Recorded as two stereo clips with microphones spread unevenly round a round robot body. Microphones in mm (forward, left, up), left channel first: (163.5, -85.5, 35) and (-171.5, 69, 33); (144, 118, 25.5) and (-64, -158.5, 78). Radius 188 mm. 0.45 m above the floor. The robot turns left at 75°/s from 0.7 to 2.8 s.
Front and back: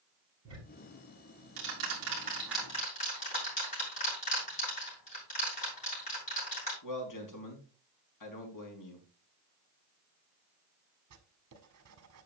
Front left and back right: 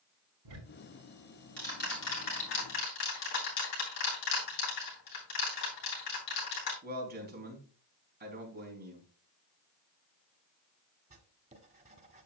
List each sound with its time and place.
0.5 s ticking: 155° right, 8 m; by 6.7 s 45° left, 8 m
6.8 s a man speaking: 60° right, 4.5 m
11.1 s writing: 160° left, 1.7 m